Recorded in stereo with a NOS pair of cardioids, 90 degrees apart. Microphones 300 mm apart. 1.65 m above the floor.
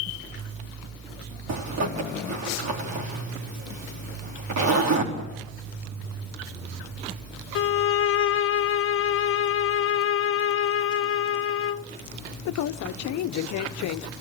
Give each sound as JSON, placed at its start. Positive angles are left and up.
{"t": 1.5, "sound": "a zipper", "azimuth_deg": -60, "distance_m": 4.5}
{"t": 7.5, "sound": "a violin", "azimuth_deg": 45, "distance_m": 0.8}
{"t": 12.5, "sound": "a woman speaking", "azimuth_deg": 70, "distance_m": 1.2}